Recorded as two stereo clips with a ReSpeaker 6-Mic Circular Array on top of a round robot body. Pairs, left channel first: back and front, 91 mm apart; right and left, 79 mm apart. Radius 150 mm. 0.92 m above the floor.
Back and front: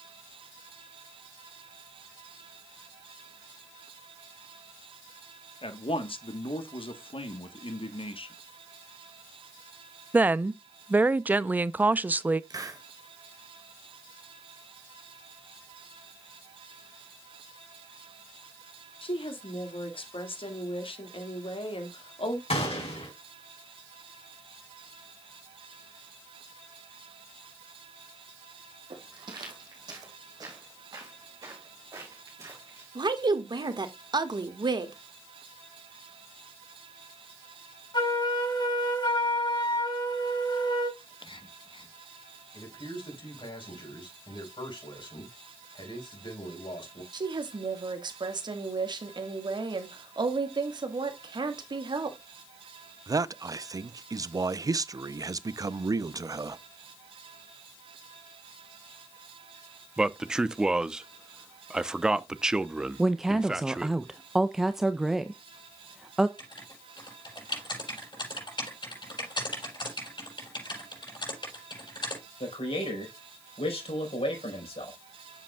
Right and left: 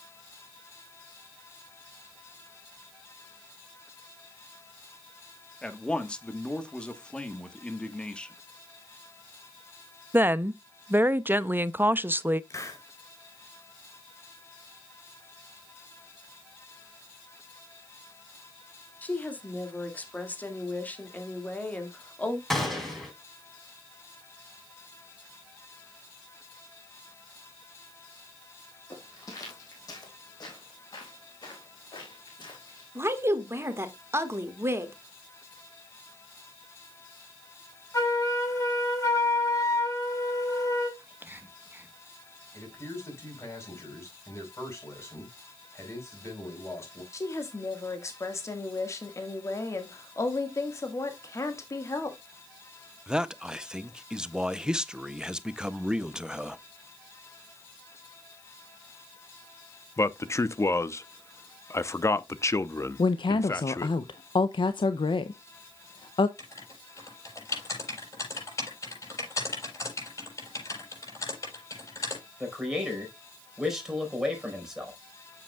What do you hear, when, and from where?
5.6 s a man speaking: 170° right, 1.4 m
10.1 s a woman speaking: 55° left, 0.6 m
12.5 s a hiss: 45° right, 1.9 m
19.0 s a woman speaking: 160° right, 2 m
22.5 s a gunshot: 175° right, 4.5 m
28.9 s footsteps: 35° right, 1.9 m; by 32.9 s 55° right, 5.5 m
33.0 s a woman speaking: 35° left, 1.6 m
37.9 s a flute: 145° right, 6.5 m
41.0 s whispering: 155° left, 1.2 m
42.5 s a man speaking: 145° right, 6 m
47.1 s a woman speaking: 40° right, 1.8 m
53.1 s a man speaking: 15° left, 0.7 m
60.0 s a man speaking: 75° right, 0.8 m
63.0 s a woman speaking: 85° right, 0.6 m
66.4 s writing: 140° right, 7 m
72.4 s a man speaking: 175° left, 4.5 m